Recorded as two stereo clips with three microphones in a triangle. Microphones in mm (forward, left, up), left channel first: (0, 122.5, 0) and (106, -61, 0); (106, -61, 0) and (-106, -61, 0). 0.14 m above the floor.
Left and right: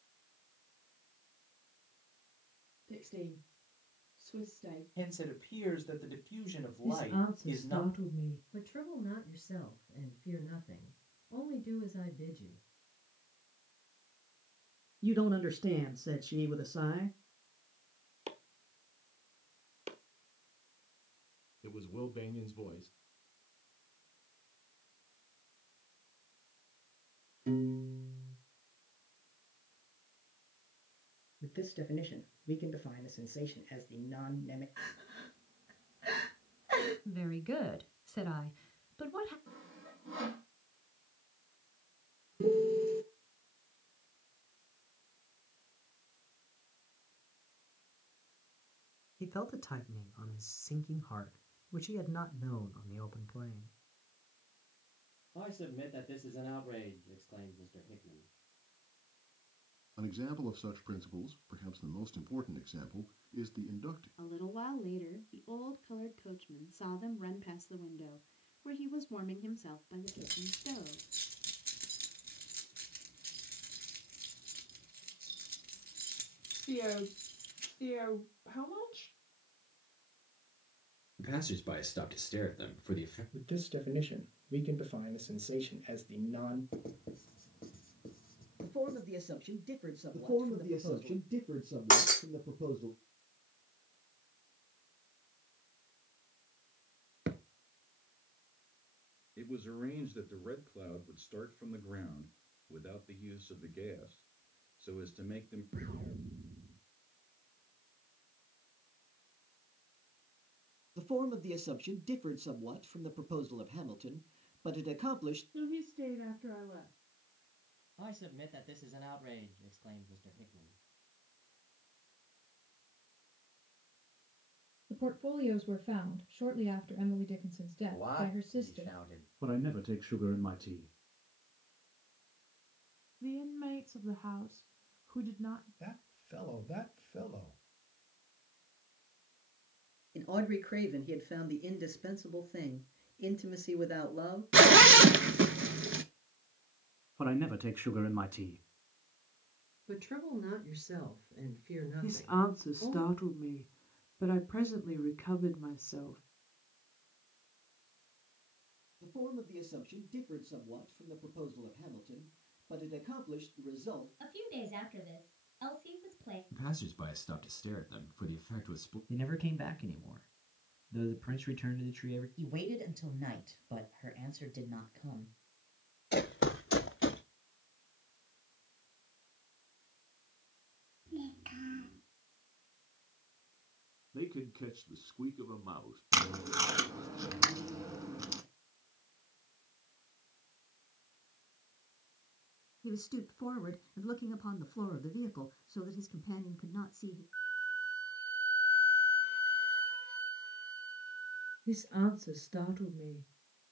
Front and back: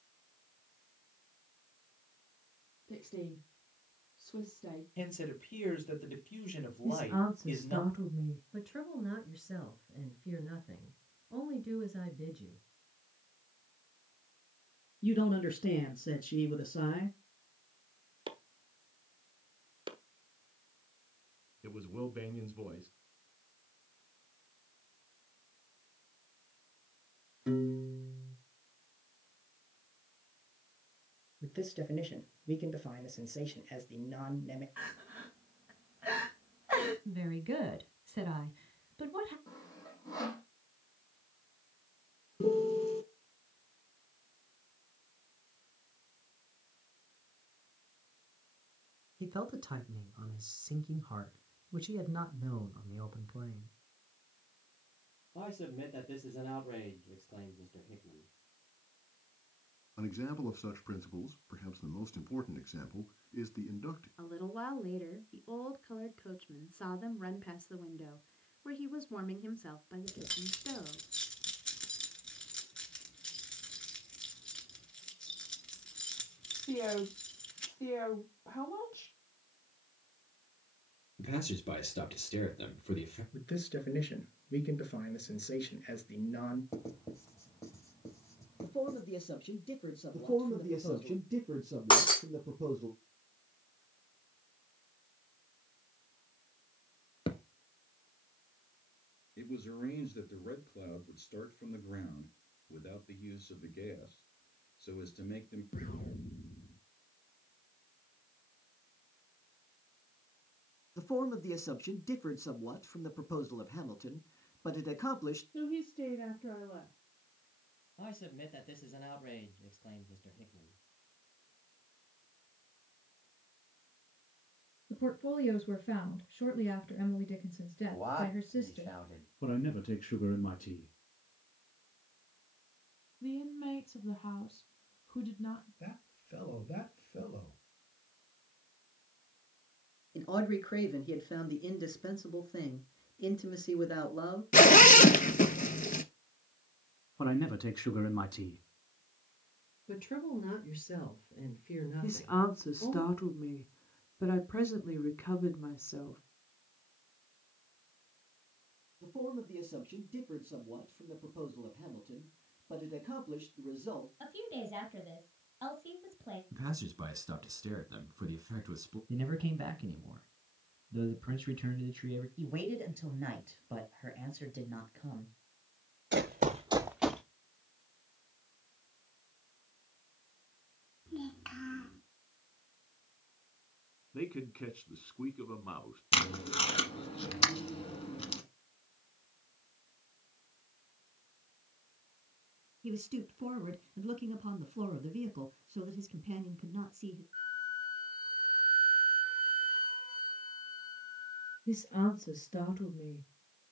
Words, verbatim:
sixteen. Swiss steak. Hence it appears that the diffusion of light is not... startled me. But trouble not yourself, and fear nothing. Only do as I bid you. You don't understand, said she with a sigh. It was Will Banion's voice. With this definition, we can define a sensation as the non-mnemic... Very good, said I. But what ha- He felt a tightening on his sinking heart, which he had not known on the open plain. I submit that this is an outrage, exclaimed Mister Hickman. An example of such principles, perhaps the most important example, is the inductive. A little while later, the old colored coachman saw them run past the window, where he was warming himself by the kitchen stove. Theo, Theo, how much? The passers-by stopped to stare at them for the effect. With this definition, we can define a sensation as the non... The form of the assumption differed somewhat. The form of the, the assumption differed somewhat from the proposal. It was arranged that the red cloud would start from the ground without the use of the gas, so as to make them... The form of the assumption differed somewhat from the proposal of Hamilton, but it accomplished... So he stayed after I left. I submit that this is an outrage, exclaimed Mister Hickman. The portfolios were found shortly after Emily Dickinson's death what? by her sister. But I never take sugar in my tea. The inmates of the house who did not... That fellow, that fellow. In Audrey Craven, he had found the indispensable thing, intimacy without love. But I never take sugar in my tea. But trouble not yourself, and fear nothing. His answer startled me, but I presently recovered myself. The form of the assumption differed somewhat from the proposal of Hamilton, but it accomplished the result. A few days after this, Elsie was playing. The passers-by stopped to stare at them, for the effect was split. They never came back anymore. Though the prince returned to the tree every... He waited until night, but her answer did not come. They could catch the squeak of a mouse. He was stooped forward and looking upon the floor of the vehicle so that his companion could not see his... This answer startled me,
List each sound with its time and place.
2.9 s a woman speaking: 60° right, 2 m
5.0 s a man speaking: 50° left, 4.5 m
6.8 s a woman speaking: 110° left, 1.4 m
8.5 s a woman speaking: 95° left, 1.9 m
15.0 s a man speaking: 5° left, 1.5 m
18.3 s chopping: 115° right, 1.0 m
21.6 s a man speaking: 110° left, 1.4 m
27.5 s a piano: 95° right, 1.4 m
31.4 s a man speaking: 90° left, 3.5 m
34.8 s crying: 95° right, 3 m
37.0 s a woman speaking: 155° right, 1.2 m
39.5 s sawing: 75° right, 2.5 m
42.4 s a piano: 45° right, 0.7 m
49.2 s a man speaking: 170° left, 1.0 m
55.4 s a man speaking: 60° left, 3 m
60.0 s a man speaking: 50° right, 1.1 m
64.2 s a woman speaking: 80° left, 1.3 m
70.1 s keys jangling: 85° right, 1.4 m
76.7 s a woman speaking: 80° left, 4.5 m
81.2 s a man speaking: 55° left, 3 m
83.3 s a man speaking: 5° right, 2 m
86.7 s writing: 75° left, 4.5 m
88.6 s a man speaking: 60° right, 2.5 m
90.1 s a man speaking: 110° right, 2.5 m
91.9 s breaking glass: 65° left, 2.5 m
97.3 s a thud: 60° right, 1.1 m
99.4 s a man speaking: 20° left, 3 m
105.7 s an explosion: 35° right, 0.8 m
111.0 s a man speaking: 60° right, 1.2 m
115.5 s a woman speaking: 60° right, 3.5 m
118.0 s a man speaking: 45° right, 3 m
124.9 s a woman speaking: straight ahead, 2 m
127.9 s a man speaking: 75° left, 5 m
129.4 s a man speaking: straight ahead, 1.4 m
133.2 s a woman speaking: 5° left, 1.5 m
135.8 s a man speaking: 30° left, 3.5 m
140.2 s a man speaking: 65° right, 1.9 m
144.5 s a zipper: 50° right, 0.6 m
147.2 s a man speaking: straight ahead, 1.3 m
149.9 s a woman speaking: 40° right, 3 m
152.0 s a woman speaking: 60° left, 1.5 m
159.0 s a man speaking: 100° right, 3.5 m
164.2 s a woman speaking: 105° right, 4 m
166.5 s a man speaking: 145° left, 1.7 m
169.1 s a man speaking: 155° right, 1.5 m
172.4 s a man speaking: 100° right, 3 m
176.1 s running footsteps: 155° left, 0.7 m; by 177.2 s 85° left, 0.8 m
181.1 s a child speaking: 85° right, 1.6 m
184.1 s a man speaking: 75° right, 1.2 m
186.1 s tape being pulled: 5° right, 1.2 m
192.8 s a woman speaking: 175° left, 1.3 m
197.3 s a flute: 35° left, 2.5 m
201.7 s a woman speaking: 45° right, 2.5 m